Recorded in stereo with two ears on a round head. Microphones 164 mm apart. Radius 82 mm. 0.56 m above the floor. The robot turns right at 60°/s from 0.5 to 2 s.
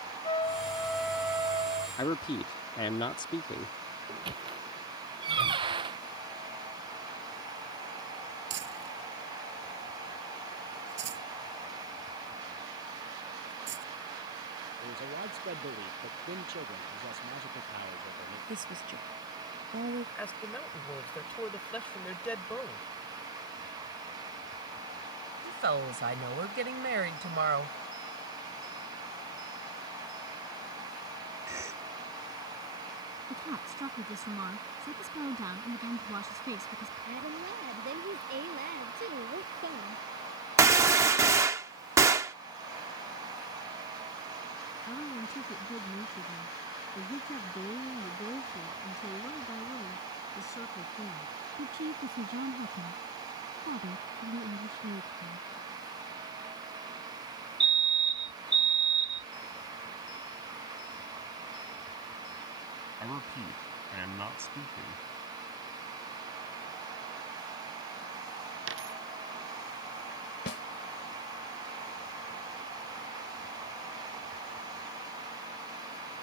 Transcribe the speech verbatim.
I repeat, I am not speaking. There is a widespread belief that twin children possess magical powers over nature. This was Joe. Only ask the mountain wolves that tore the flesh from their dead bones. The fellows I know are getting married tomorrow. The cat struck with this remark, set the sparrow down, and began to wash his face with his paw. Adam lad, then he's a lad too. Come on. Everyone took it good-naturedly. The witch kept burying the goldfish until little by little the circle formed. The chief was Sir John Hutton, father of the English newspaper. I repeat, I am not speaking.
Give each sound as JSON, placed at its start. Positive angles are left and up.
{"t": 0.2, "sound": "a trumpet", "azimuth_deg": 145}
{"t": 2.0, "sound": "a man speaking", "side_deg": 25}
{"t": 4.1, "sound": "a squeak", "side_deg": -25}
{"t": 8.5, "sound": "crumpling", "side_deg": -70}
{"t": 14.8, "sound": "a man speaking", "side_deg": -55}
{"t": 18.5, "sound": "a woman speaking", "side_deg": -50}
{"t": 20.1, "sound": "a man speaking", "side_deg": 10}
{"t": 25.4, "sound": "a woman speaking", "side_deg": -60}
{"t": 31.5, "sound": "a cough", "side_deg": -15}
{"t": 33.3, "sound": "a woman speaking", "side_deg": -15}
{"t": 37.0, "sound": "a woman speaking", "side_deg": -55}
{"t": 40.6, "sound": "a gunshot", "side_deg": -15}
{"t": 44.9, "sound": "a woman speaking", "side_deg": 15}
{"t": 51.6, "sound": "a woman speaking", "side_deg": -50}
{"t": 57.6, "sound": "a fire alarm", "side_deg": -25}
{"t": 63.0, "sound": "a man speaking", "side_deg": -15}
{"t": 68.7, "sound": "a dropped coin", "side_deg": -80}
{"t": 70.5, "sound": "a snare drum", "side_deg": 65}